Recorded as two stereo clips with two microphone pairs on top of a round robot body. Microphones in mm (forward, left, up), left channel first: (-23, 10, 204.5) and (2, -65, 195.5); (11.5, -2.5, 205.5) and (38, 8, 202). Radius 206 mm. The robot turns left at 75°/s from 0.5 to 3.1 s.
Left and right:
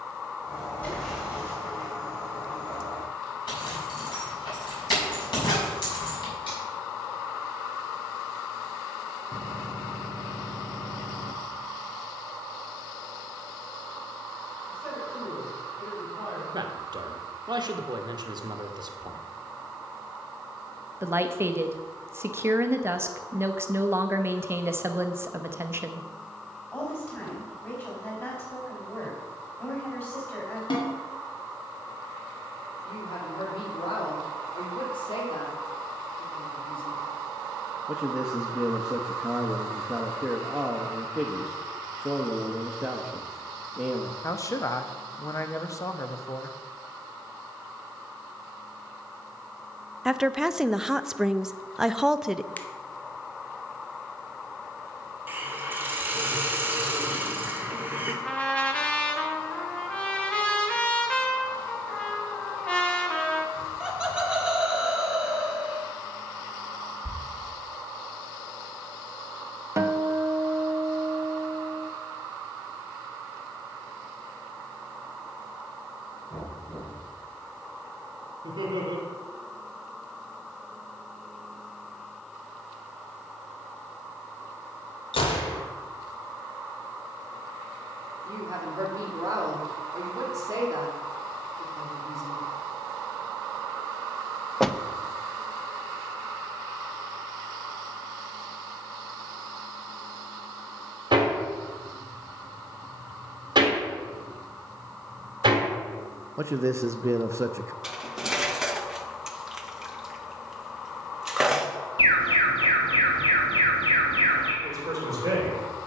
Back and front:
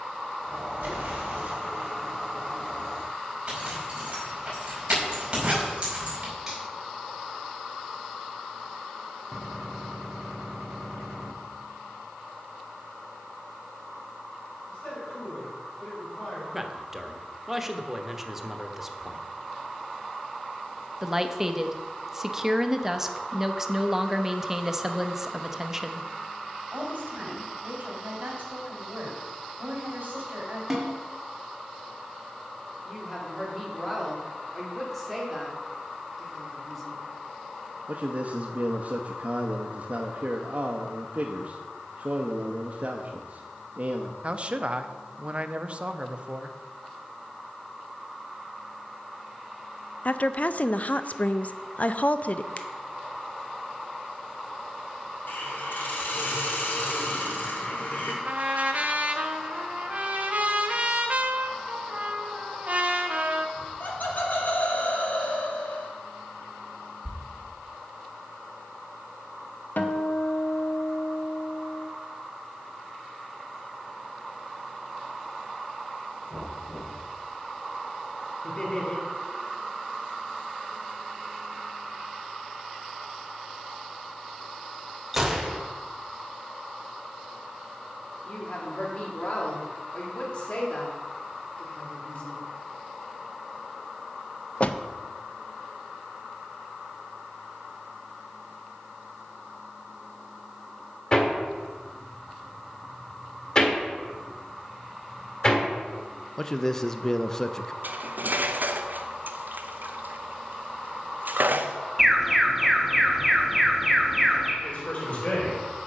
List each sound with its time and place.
0.8 s an explosion: 40° left, 3 m; by 1.9 s 45° right, 3 m
3.5 s a zipper: 80° left, 5 m
6.5 s a finger snap: 95° left, 5.5 m
9.3 s a gunshot: 110° left, 3 m
14.7 s a man speaking: straight behind, 5 m
16.5 s a man speaking: 55° right, 1.2 m
21.0 s a woman speaking: 40° right, 1.1 m
26.7 s a woman speaking: 45° left, 3.5 m
30.7 s a snare drum: 90° left, 2 m
32.9 s a woman speaking: 110° left, 2.5 m
37.9 s a man speaking: straight ahead, 1.1 m
44.2 s a man speaking: 60° left, 1.0 m
50.0 s a woman speaking: 140° right, 0.7 m
52.6 s a finger snap: straight behind, 1.0 m
55.3 s a hiss: 140° right, 1.1 m
58.2 s a trumpet: 30° left, 1.5 m
63.6 s laughter: 145° right, 2 m
67.0 s a thud: 25° right, 0.8 m
69.8 s a guitar: 125° right, 0.9 m
76.3 s knocking: 170° left, 5 m
78.4 s laughter: 95° right, 2.5 m
85.1 s a gunshot: 105° left, 1.0 m
88.2 s a woman speaking: 115° right, 2.5 m
94.6 s a door slam: 155° right, 0.8 m
101.1 s hammering: 100° right, 2 m
106.4 s a man speaking: 85° right, 0.8 m
107.8 s cutlery clinking: 10° left, 0.7 m
112.0 s an alarm: 105° left, 2.0 m
114.6 s a man speaking: 110° right, 3 m